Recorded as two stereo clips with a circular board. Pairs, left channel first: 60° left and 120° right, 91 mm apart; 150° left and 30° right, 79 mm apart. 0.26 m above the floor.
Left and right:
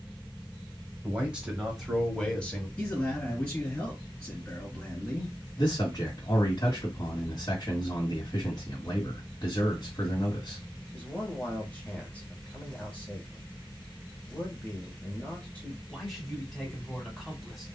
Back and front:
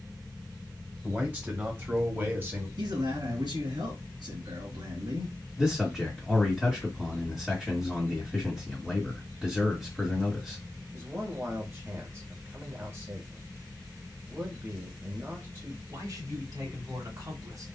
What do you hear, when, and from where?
1.0 s a man speaking: 70° right, 1.3 m; by 2.7 s straight ahead, 1.4 m
2.8 s a man speaking: 10° right, 2.5 m
5.6 s a man speaking: 60° left, 1.7 m
10.9 s a man speaking: 5° right, 1.6 m
15.9 s a man speaking: 30° right, 1.9 m